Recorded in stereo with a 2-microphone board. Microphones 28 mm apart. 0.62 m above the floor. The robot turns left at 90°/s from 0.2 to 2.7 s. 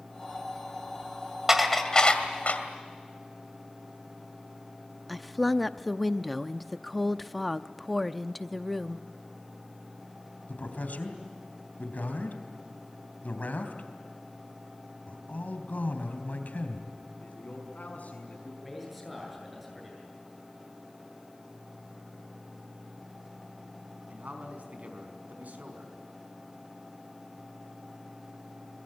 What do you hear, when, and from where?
1.5 s dishes clattering: 15° right (ahead or behind), 2 m; by 2.6 s 80° left, 2 m
5.1 s a woman speaking: centre (ahead or behind), 0.6 m
10.5 s a man speaking: 80° left, 3.5 m
17.2 s a man speaking: 70° left (ahead or behind), 7 m
18.6 s a man speaking: centre (ahead or behind), 8.5 m
24.1 s a man speaking: 80° right, 4.5 m